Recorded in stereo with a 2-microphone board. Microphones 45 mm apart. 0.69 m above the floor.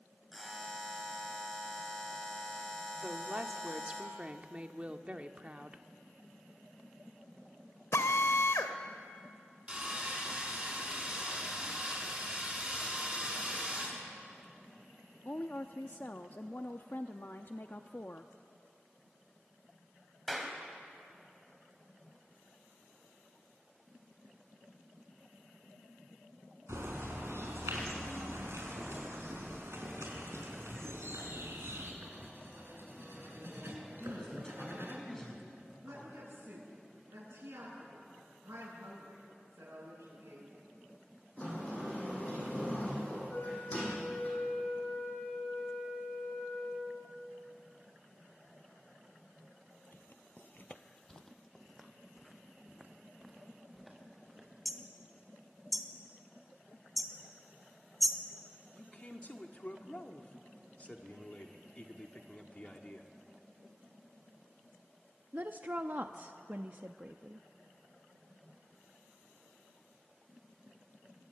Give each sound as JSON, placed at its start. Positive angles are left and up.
{"t": 0.3, "sound": "a buzzer", "side_deg": 10, "distance_m": 5.0}
{"t": 3.0, "sound": "a woman speaking", "side_deg": -25, "distance_m": 1.3}
{"t": 7.9, "sound": "a drill", "side_deg": 85, "distance_m": 1.6}
{"t": 9.7, "sound": "sawing", "side_deg": -25, "distance_m": 7.5}
{"t": 15.2, "sound": "a woman speaking", "side_deg": 50, "distance_m": 0.7}
{"t": 20.3, "sound": "a clap", "side_deg": -5, "distance_m": 4.0}
{"t": 26.7, "sound": "a bird", "side_deg": -75, "distance_m": 5.0}
{"t": 32.0, "sound": "writing", "side_deg": -55, "distance_m": 5.5}
{"t": 34.0, "sound": "a man speaking", "side_deg": 20, "distance_m": 5.5}
{"t": 35.8, "sound": "a woman speaking", "side_deg": -65, "distance_m": 9.0}
{"t": 41.4, "sound": "a sliding door", "side_deg": 35, "distance_m": 6.0}
{"t": 43.3, "sound": "a flute", "side_deg": 35, "distance_m": 6.5}
{"t": 49.9, "sound": "footsteps", "side_deg": 45, "distance_m": 1.1}
{"t": 54.6, "sound": "hammering", "side_deg": 0, "distance_m": 1.8}
{"t": 58.7, "sound": "a man speaking", "side_deg": 35, "distance_m": 1.5}
{"t": 65.3, "sound": "a woman speaking", "side_deg": -40, "distance_m": 0.7}